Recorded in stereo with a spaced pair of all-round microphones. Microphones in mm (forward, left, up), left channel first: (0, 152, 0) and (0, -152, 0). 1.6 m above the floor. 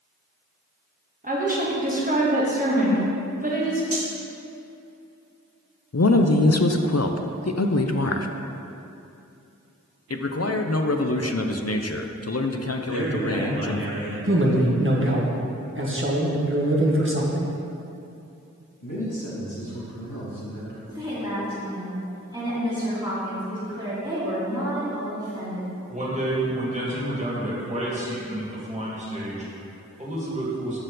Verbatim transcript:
I wish I could describe that sermon, but it is... One of these was Quilp, the ugly dwarf. It required no revolution of his nature to learn to calculate the range of... Humanly, no doubt, has shown you're living for something. Many sentences were pronounced in that. They laughed at him, and Mister Hawkins declared they were not at all offended. One day, when dancing down at a quiet seat in the flying stage, Elizabeth was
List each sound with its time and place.
1.2 s a woman speaking: 25° right (ahead or behind), 1.6 m
3.9 s cutlery clinking: 45° right (ahead or behind), 1.6 m
5.9 s a woman speaking: 55° left (ahead or behind), 0.5 m
10.1 s a man speaking: 55° left (ahead or behind), 0.5 m
12.9 s a man speaking: 45° right (ahead or behind), 2 m
14.3 s a man speaking: 40° right (ahead or behind), 1.1 m
18.8 s a man speaking: 75° left (ahead or behind), 3 m
20.9 s a woman speaking: 15° right (ahead or behind), 3 m
25.9 s a man speaking: 25° right (ahead or behind), 1.8 m